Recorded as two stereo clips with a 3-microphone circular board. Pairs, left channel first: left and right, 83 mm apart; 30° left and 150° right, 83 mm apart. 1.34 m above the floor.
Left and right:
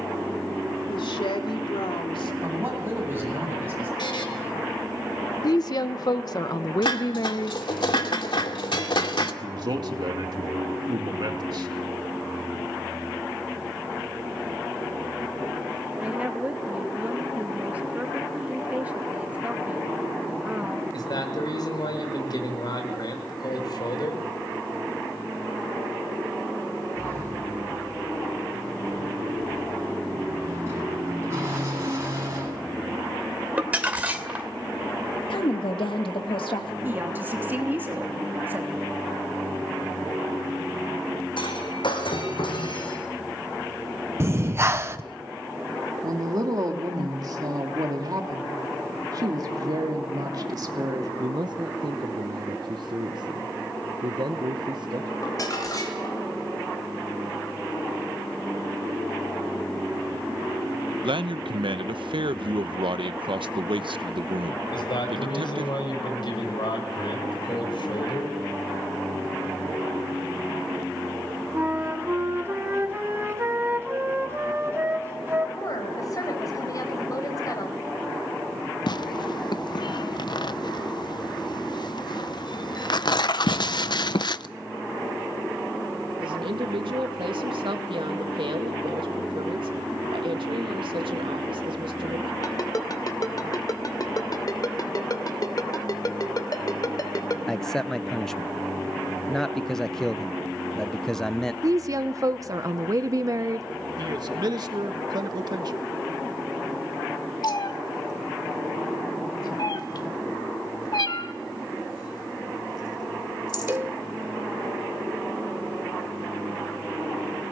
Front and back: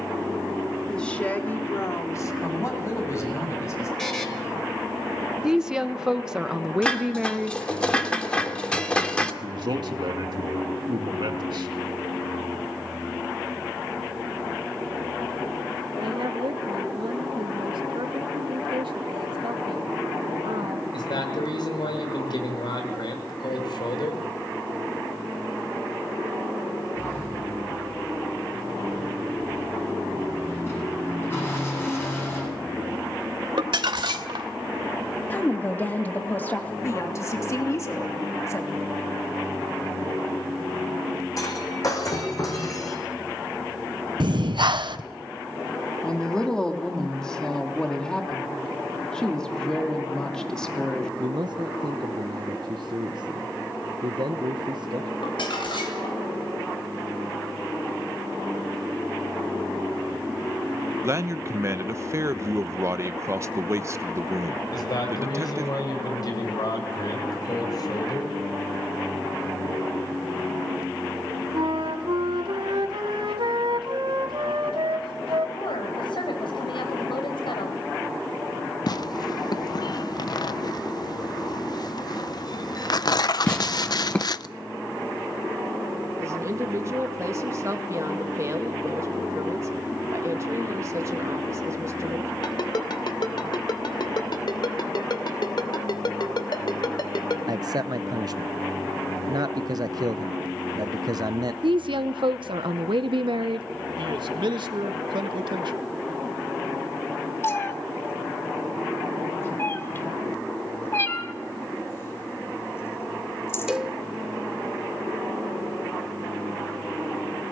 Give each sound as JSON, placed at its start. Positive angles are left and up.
{"t": 0.9, "sound": "a woman speaking", "azimuth_deg": 110, "distance_m": 2.5}
{"t": 2.4, "sound": "a man speaking", "azimuth_deg": -25, "distance_m": 8.5}
{"t": 4.0, "sound": "a buzzer", "azimuth_deg": 110, "distance_m": 5.5}
{"t": 5.4, "sound": "a woman speaking", "azimuth_deg": 130, "distance_m": 1.1}
{"t": 6.8, "sound": "dishes clattering", "azimuth_deg": 105, "distance_m": 2.0}
{"t": 9.4, "sound": "a man speaking", "azimuth_deg": -120, "distance_m": 2.5}
{"t": 16.0, "sound": "a woman speaking", "azimuth_deg": -165, "distance_m": 2.5}
{"t": 20.9, "sound": "a man speaking", "azimuth_deg": 55, "distance_m": 5.5}
{"t": 27.0, "sound": "a sliding door", "azimuth_deg": -35, "distance_m": 9.0}
{"t": 33.6, "sound": "crumpling", "azimuth_deg": -160, "distance_m": 2.5}
{"t": 35.3, "sound": "a woman speaking", "azimuth_deg": 100, "distance_m": 1.7}
{"t": 36.8, "sound": "a woman speaking", "azimuth_deg": -25, "distance_m": 3.0}
{"t": 41.4, "sound": "breaking glass", "azimuth_deg": 75, "distance_m": 6.5}
{"t": 44.2, "sound": "breathing", "azimuth_deg": -145, "distance_m": 1.0}
{"t": 46.0, "sound": "a woman speaking", "azimuth_deg": -50, "distance_m": 2.5}
{"t": 51.2, "sound": "a man speaking", "azimuth_deg": -120, "distance_m": 1.1}
{"t": 55.2, "sound": "crumpling", "azimuth_deg": 45, "distance_m": 7.5}
{"t": 61.0, "sound": "a man speaking", "azimuth_deg": -95, "distance_m": 0.8}
{"t": 64.7, "sound": "a man speaking", "azimuth_deg": 70, "distance_m": 6.5}
{"t": 71.5, "sound": "a flute", "azimuth_deg": -150, "distance_m": 2.5}
{"t": 75.6, "sound": "a woman speaking", "azimuth_deg": 45, "distance_m": 5.5}
{"t": 78.9, "sound": "tearing paper", "azimuth_deg": 65, "distance_m": 0.6}
{"t": 83.5, "sound": "tearing paper", "azimuth_deg": 105, "distance_m": 0.9}
{"t": 86.2, "sound": "a woman speaking", "azimuth_deg": -95, "distance_m": 2.5}
{"t": 92.4, "sound": "a ringtone", "azimuth_deg": 55, "distance_m": 2.5}
{"t": 97.5, "sound": "a man speaking", "azimuth_deg": 175, "distance_m": 0.5}
{"t": 101.6, "sound": "a woman speaking", "azimuth_deg": -140, "distance_m": 0.8}
{"t": 104.0, "sound": "a man speaking", "azimuth_deg": -125, "distance_m": 1.5}
{"t": 107.4, "sound": "a cat meowing", "azimuth_deg": 85, "distance_m": 1.5}
{"t": 113.7, "sound": "a cowbell", "azimuth_deg": -80, "distance_m": 1.0}